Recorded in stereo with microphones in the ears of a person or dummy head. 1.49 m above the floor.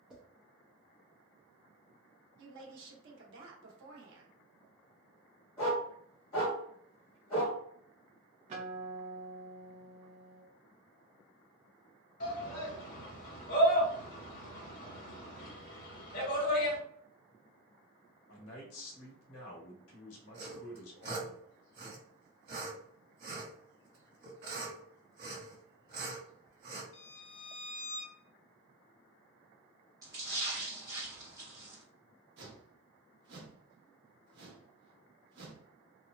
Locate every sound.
0.1 s a drawer: 5° right (ahead or behind), 1.1 m
2.4 s a woman speaking: 65° right (ahead or behind), 0.9 m
5.6 s a dog barking: 15° left (ahead or behind), 1.1 m
8.5 s a guitar: 25° right (ahead or behind), 0.5 m
12.2 s a shout: 50° left (ahead or behind), 1.5 m
18.3 s a man speaking: 80° left, 1.2 m
20.3 s sawing: 55° right (ahead or behind), 1.5 m
26.9 s a violin: 80° left, 1.3 m
30.0 s a splash: 10° right (ahead or behind), 0.7 m
32.4 s a whoosh: 60° right (ahead or behind), 0.9 m